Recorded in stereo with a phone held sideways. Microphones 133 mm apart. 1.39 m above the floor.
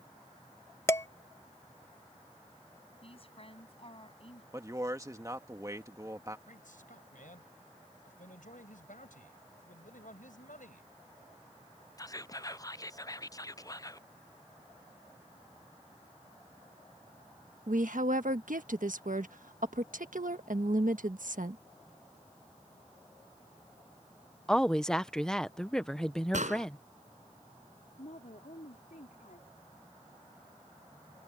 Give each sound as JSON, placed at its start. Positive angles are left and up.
{"t": 0.9, "sound": "dishes clattering", "side_deg": 20}
{"t": 3.0, "sound": "a woman speaking", "side_deg": 45}
{"t": 4.5, "sound": "a man speaking", "side_deg": -25}
{"t": 6.5, "sound": "a man speaking", "side_deg": 75}
{"t": 12.0, "sound": "whispering", "side_deg": 25}
{"t": 17.7, "sound": "a woman speaking", "side_deg": -80}
{"t": 24.5, "sound": "a woman speaking", "side_deg": 5}
{"t": 26.3, "sound": "an explosion", "side_deg": -65}
{"t": 28.0, "sound": "a woman speaking", "side_deg": 75}